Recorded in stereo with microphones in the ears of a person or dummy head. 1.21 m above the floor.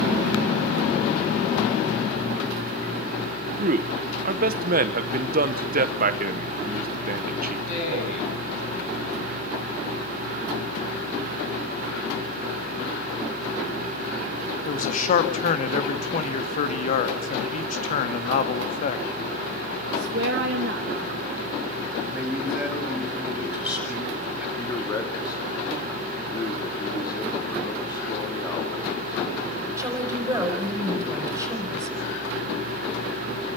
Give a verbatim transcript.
Good. Our best men have been done to death by him, mused the bandit chief. There was a sharp turn at every twenty or thirty yards, and at each turn a novel effect. I swear I am not. May you never be able to speak Peter Reddis. Shall I do well in the meantime?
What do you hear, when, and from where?
3.6 s a man speaking: 40° right (ahead or behind), 0.9 m
7.7 s a man speaking: 55° left (ahead or behind), 9 m
14.7 s a man speaking: 40° left (ahead or behind), 1.7 m
19.9 s a woman speaking: 60° right (ahead or behind), 1.9 m
22.1 s a man speaking: centre (ahead or behind), 8.5 m
24.6 s a man speaking: 20° left (ahead or behind), 3 m
29.8 s a woman speaking: 15° right (ahead or behind), 5.5 m